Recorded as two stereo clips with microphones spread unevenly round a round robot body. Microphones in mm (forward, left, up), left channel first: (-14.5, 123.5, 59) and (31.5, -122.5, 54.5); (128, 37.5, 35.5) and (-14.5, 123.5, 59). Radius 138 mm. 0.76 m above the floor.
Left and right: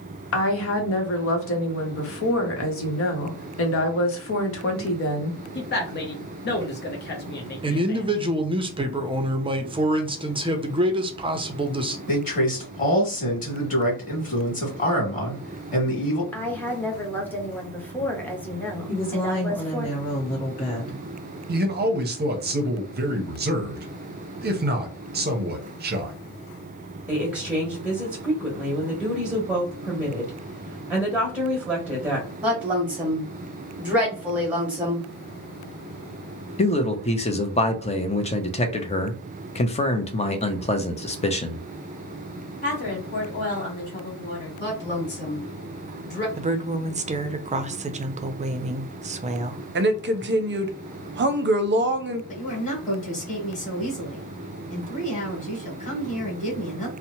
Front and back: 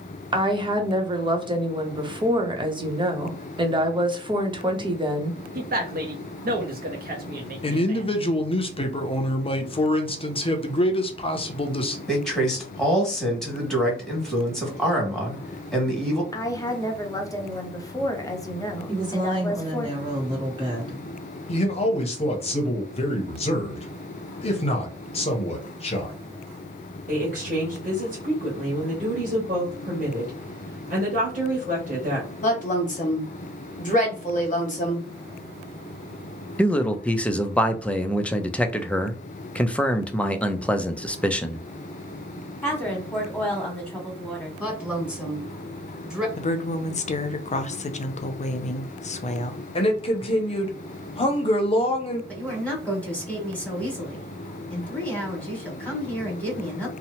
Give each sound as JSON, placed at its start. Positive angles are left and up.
{"t": 0.3, "sound": "a woman speaking", "azimuth_deg": 85, "distance_m": 0.9}
{"t": 5.5, "sound": "a man speaking", "azimuth_deg": 135, "distance_m": 0.7}
{"t": 7.6, "sound": "a man speaking", "azimuth_deg": -20, "distance_m": 0.6}
{"t": 12.1, "sound": "a man speaking", "azimuth_deg": 50, "distance_m": 1.8}
{"t": 16.3, "sound": "a woman speaking", "azimuth_deg": 20, "distance_m": 1.0}
{"t": 18.9, "sound": "a woman speaking", "azimuth_deg": 95, "distance_m": 1.0}
{"t": 21.5, "sound": "a man speaking", "azimuth_deg": -50, "distance_m": 0.7}
{"t": 27.1, "sound": "a woman speaking", "azimuth_deg": -165, "distance_m": 1.3}
{"t": 32.4, "sound": "a woman speaking", "azimuth_deg": 0, "distance_m": 1.3}
{"t": 36.6, "sound": "a man speaking", "azimuth_deg": 40, "distance_m": 0.6}
{"t": 42.6, "sound": "a woman speaking", "azimuth_deg": 50, "distance_m": 1.6}
{"t": 44.6, "sound": "a woman speaking", "azimuth_deg": 60, "distance_m": 1.7}
{"t": 46.4, "sound": "a woman speaking", "azimuth_deg": -25, "distance_m": 0.5}
{"t": 49.8, "sound": "a woman speaking", "azimuth_deg": -60, "distance_m": 0.7}
{"t": 52.3, "sound": "a woman speaking", "azimuth_deg": 45, "distance_m": 1.7}